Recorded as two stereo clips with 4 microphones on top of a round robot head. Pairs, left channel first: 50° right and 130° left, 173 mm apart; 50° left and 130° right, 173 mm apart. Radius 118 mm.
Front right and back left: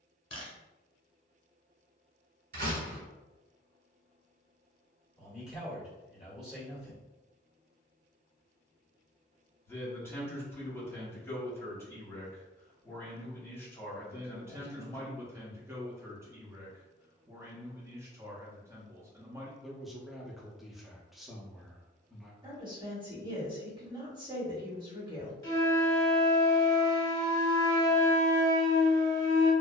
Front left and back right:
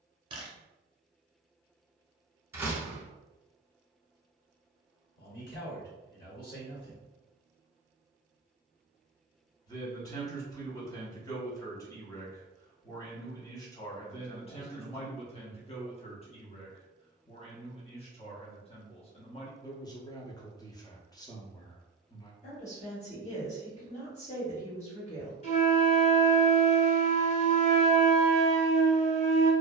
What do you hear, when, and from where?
0.3 s a camera shutter: 85° right, 1.2 m
2.5 s a door slam: 155° left, 1.1 m
5.2 s a man speaking: 45° left, 1.6 m
9.7 s a man speaking: 5° left, 1.4 m
14.1 s a man speaking: 65° left, 0.8 m
19.6 s a man speaking: 40° left, 0.7 m
22.4 s a woman speaking: 75° left, 1.8 m
25.4 s a flute: 20° left, 1.7 m